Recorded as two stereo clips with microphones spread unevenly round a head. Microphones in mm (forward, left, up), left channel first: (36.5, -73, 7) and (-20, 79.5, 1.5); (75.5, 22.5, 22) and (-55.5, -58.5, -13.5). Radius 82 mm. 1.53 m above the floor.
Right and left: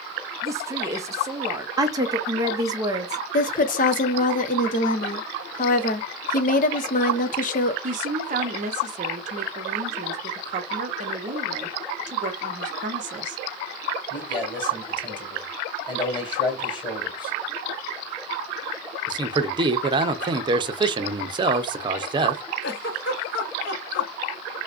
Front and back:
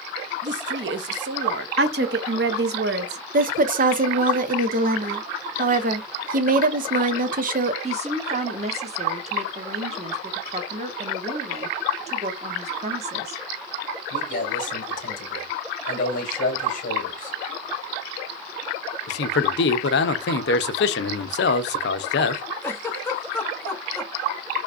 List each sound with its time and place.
0.4 s a woman speaking: 175° right, 0.6 m
1.8 s a woman speaking: straight behind, 0.7 m
3.3 s a woman speaking: 110° right, 0.6 m
7.8 s a woman speaking: 160° left, 0.9 m
14.1 s a man speaking: 5° right, 2 m
19.1 s a man speaking: 45° left, 0.5 m
22.6 s a giggle: 45° right, 0.8 m